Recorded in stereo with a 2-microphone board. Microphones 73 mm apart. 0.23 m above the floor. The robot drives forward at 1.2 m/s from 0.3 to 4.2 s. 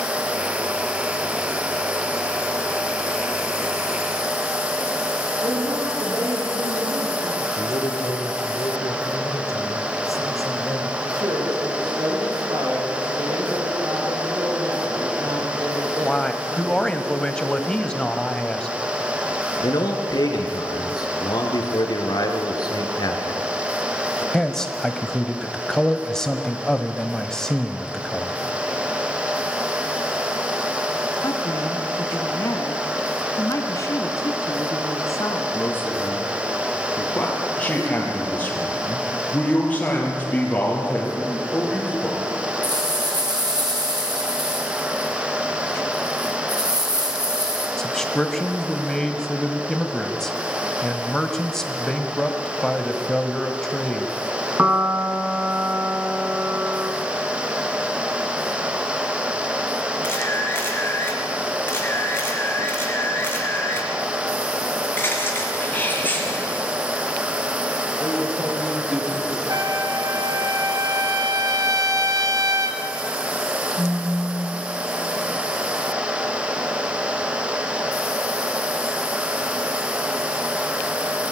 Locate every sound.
5.4 s a woman speaking: 80° right, 7 m
7.4 s a man speaking: 70° left (ahead or behind), 3.5 m
9.1 s a man speaking: 45° left (ahead or behind), 5.5 m
11.0 s a woman speaking: 60° right (ahead or behind), 8.5 m
16.0 s a man speaking: 10° left (ahead or behind), 1.2 m
19.6 s a man speaking: 65° left (ahead or behind), 3.5 m
24.3 s a man speaking: 5° left (ahead or behind), 0.9 m
31.2 s a woman speaking: 45° left (ahead or behind), 2 m
35.5 s a man speaking: 25° left (ahead or behind), 3.5 m
37.1 s a man speaking: 20° left (ahead or behind), 5.5 m
42.6 s a rattle: 65° right (ahead or behind), 3.5 m
47.8 s a man speaking: 5° left (ahead or behind), 1.1 m
54.6 s a piano: 25° right (ahead or behind), 1.7 m
60.0 s a camera shutter: 30° left (ahead or behind), 4.5 m
65.5 s a sneeze: 25° left (ahead or behind), 5.5 m
68.0 s a man speaking: 20° right (ahead or behind), 6.5 m
69.5 s a trumpet: 55° right (ahead or behind), 1.9 m
73.8 s a phone buzzing: 10° left (ahead or behind), 2 m